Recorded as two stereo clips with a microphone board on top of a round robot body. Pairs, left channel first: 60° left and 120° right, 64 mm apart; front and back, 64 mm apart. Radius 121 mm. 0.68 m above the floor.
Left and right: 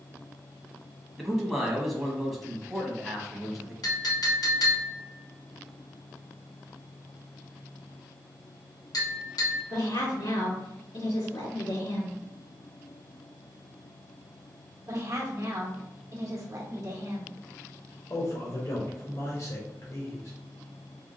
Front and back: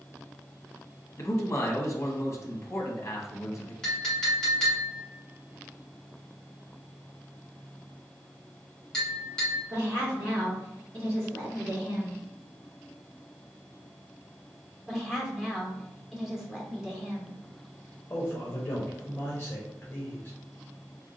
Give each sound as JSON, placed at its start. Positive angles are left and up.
{"t": 1.2, "sound": "a man speaking", "azimuth_deg": -35, "distance_m": 0.9}
{"t": 3.8, "sound": "a clink", "azimuth_deg": 80, "distance_m": 1.6}
{"t": 9.7, "sound": "a woman speaking", "azimuth_deg": 80, "distance_m": 2.0}
{"t": 14.9, "sound": "a woman speaking", "azimuth_deg": -90, "distance_m": 1.1}
{"t": 18.1, "sound": "a man speaking", "azimuth_deg": 50, "distance_m": 1.3}